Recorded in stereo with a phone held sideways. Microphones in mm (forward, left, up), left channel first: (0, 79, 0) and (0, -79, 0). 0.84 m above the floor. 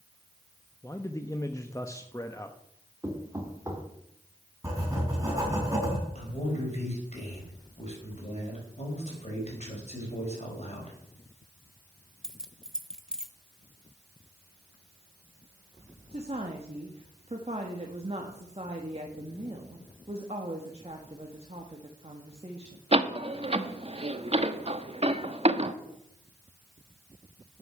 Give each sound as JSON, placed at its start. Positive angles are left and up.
{"t": 0.8, "sound": "a man speaking", "side_deg": 20, "distance_m": 0.8}
{"t": 3.0, "sound": "knocking", "side_deg": -20, "distance_m": 2.5}
{"t": 4.6, "sound": "writing", "side_deg": -20, "distance_m": 3.5}
{"t": 6.2, "sound": "a man speaking", "side_deg": 45, "distance_m": 5.0}
{"t": 12.2, "sound": "keys jangling", "side_deg": 5, "distance_m": 0.7}
{"t": 16.1, "sound": "a woman speaking", "side_deg": -40, "distance_m": 1.3}
{"t": 22.9, "sound": "a door slam", "side_deg": -40, "distance_m": 0.8}